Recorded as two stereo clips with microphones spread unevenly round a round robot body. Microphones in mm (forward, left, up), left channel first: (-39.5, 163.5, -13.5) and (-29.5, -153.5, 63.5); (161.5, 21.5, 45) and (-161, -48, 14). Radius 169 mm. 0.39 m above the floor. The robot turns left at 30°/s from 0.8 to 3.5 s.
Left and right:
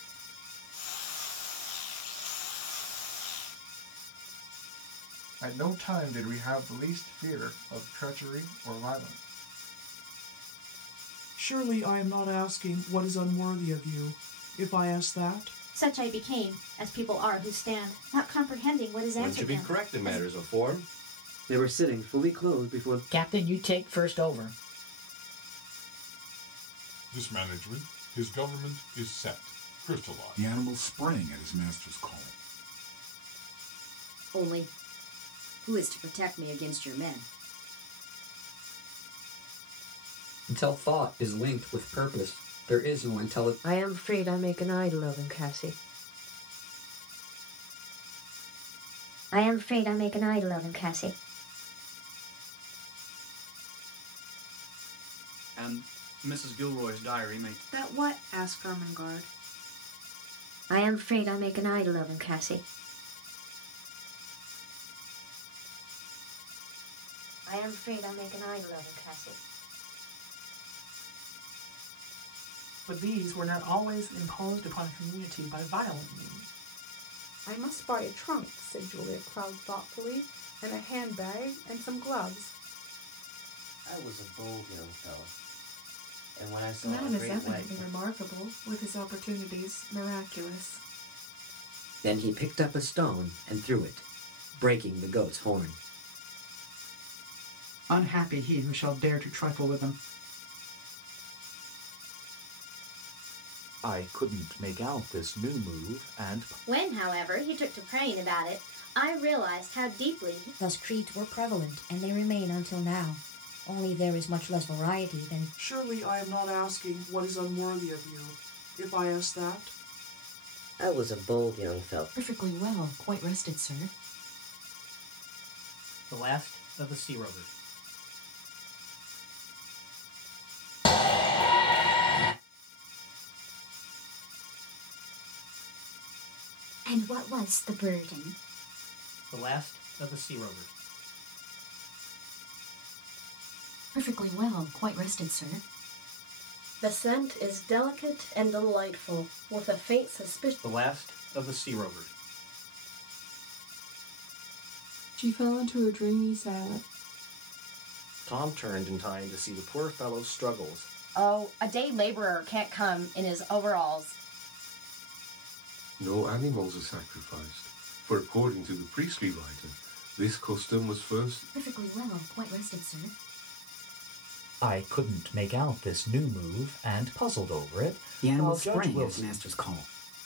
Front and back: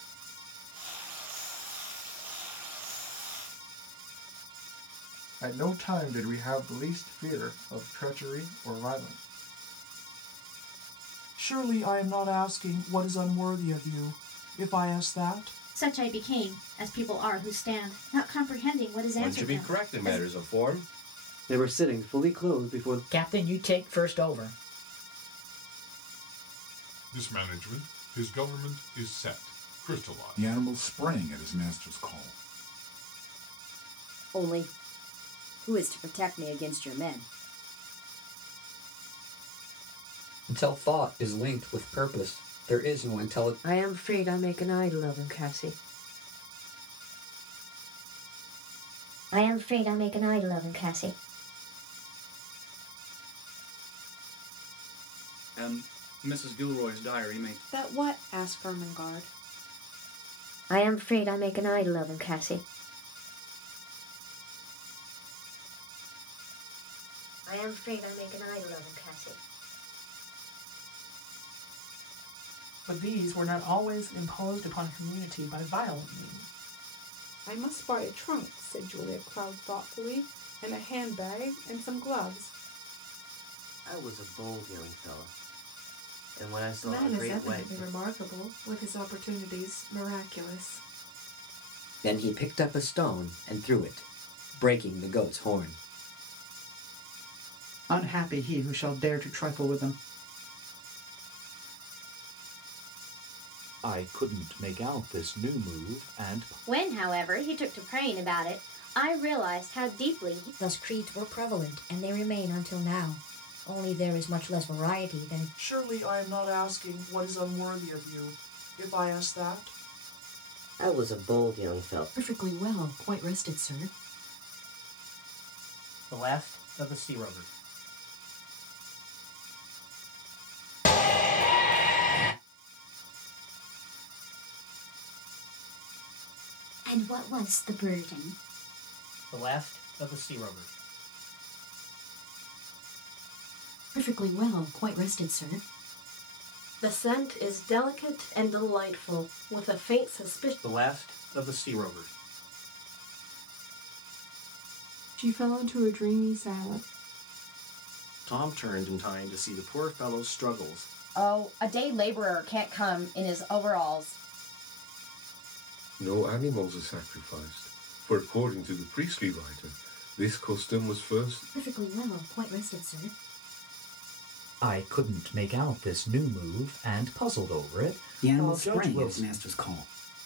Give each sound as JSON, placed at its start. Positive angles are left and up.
{"t": 5.4, "sound": "a man speaking", "azimuth_deg": -75, "distance_m": 2.5}
{"t": 11.4, "sound": "a woman speaking", "azimuth_deg": 85, "distance_m": 1.0}
{"t": 15.8, "sound": "a woman speaking", "azimuth_deg": -50, "distance_m": 2.0}
{"t": 19.2, "sound": "a man speaking", "azimuth_deg": -40, "distance_m": 1.9}
{"t": 21.5, "sound": "a man speaking", "azimuth_deg": -100, "distance_m": 0.8}
{"t": 23.1, "sound": "a man speaking", "azimuth_deg": 55, "distance_m": 1.3}
{"t": 27.1, "sound": "a man speaking", "azimuth_deg": 40, "distance_m": 1.6}
{"t": 30.4, "sound": "a man speaking", "azimuth_deg": -75, "distance_m": 1.8}
{"t": 34.3, "sound": "a woman speaking", "azimuth_deg": -75, "distance_m": 0.8}
{"t": 40.5, "sound": "a man speaking", "azimuth_deg": 45, "distance_m": 1.3}
{"t": 43.6, "sound": "a woman speaking", "azimuth_deg": 40, "distance_m": 0.8}
{"t": 49.3, "sound": "a woman speaking", "azimuth_deg": 150, "distance_m": 1.1}
{"t": 55.6, "sound": "a man speaking", "azimuth_deg": -40, "distance_m": 1.1}
{"t": 57.7, "sound": "a woman speaking", "azimuth_deg": -55, "distance_m": 1.1}
{"t": 60.7, "sound": "a woman speaking", "azimuth_deg": -80, "distance_m": 0.8}
{"t": 67.5, "sound": "a woman speaking", "azimuth_deg": -35, "distance_m": 2.5}
{"t": 72.9, "sound": "a woman speaking", "azimuth_deg": -35, "distance_m": 2.5}
{"t": 77.5, "sound": "a woman speaking", "azimuth_deg": 70, "distance_m": 0.9}
{"t": 83.8, "sound": "a man speaking", "azimuth_deg": -20, "distance_m": 2.5}
{"t": 86.8, "sound": "a woman speaking", "azimuth_deg": 45, "distance_m": 1.4}
{"t": 92.0, "sound": "a man speaking", "azimuth_deg": -30, "distance_m": 1.0}
{"t": 97.9, "sound": "a man speaking", "azimuth_deg": -95, "distance_m": 1.7}
{"t": 103.8, "sound": "a man speaking", "azimuth_deg": 175, "distance_m": 0.8}
{"t": 106.7, "sound": "a woman speaking", "azimuth_deg": -85, "distance_m": 1.3}
{"t": 110.6, "sound": "a woman speaking", "azimuth_deg": 70, "distance_m": 0.9}
{"t": 115.6, "sound": "a woman speaking", "azimuth_deg": 50, "distance_m": 1.5}
{"t": 120.8, "sound": "a man speaking", "azimuth_deg": -150, "distance_m": 1.0}
{"t": 122.2, "sound": "a woman speaking", "azimuth_deg": -150, "distance_m": 1.2}
{"t": 126.1, "sound": "a man speaking", "azimuth_deg": 95, "distance_m": 0.9}
{"t": 130.8, "sound": "a shout", "azimuth_deg": 65, "distance_m": 1.1}
{"t": 136.8, "sound": "a woman speaking", "azimuth_deg": 15, "distance_m": 1.5}
{"t": 139.3, "sound": "a man speaking", "azimuth_deg": 80, "distance_m": 1.0}
{"t": 143.9, "sound": "a woman speaking", "azimuth_deg": -25, "distance_m": 1.9}
{"t": 146.8, "sound": "a woman speaking", "azimuth_deg": -20, "distance_m": 1.6}
{"t": 150.6, "sound": "a man speaking", "azimuth_deg": 20, "distance_m": 1.5}
{"t": 155.2, "sound": "a woman speaking", "azimuth_deg": 120, "distance_m": 1.1}
{"t": 158.3, "sound": "a man speaking", "azimuth_deg": 20, "distance_m": 0.9}
{"t": 161.2, "sound": "a woman speaking", "azimuth_deg": -70, "distance_m": 2.0}
{"t": 166.0, "sound": "a man speaking", "azimuth_deg": -40, "distance_m": 2.0}
{"t": 171.5, "sound": "a woman speaking", "azimuth_deg": -35, "distance_m": 1.2}
{"t": 174.6, "sound": "a man speaking", "azimuth_deg": -155, "distance_m": 1.1}
{"t": 178.2, "sound": "a man speaking", "azimuth_deg": 35, "distance_m": 0.8}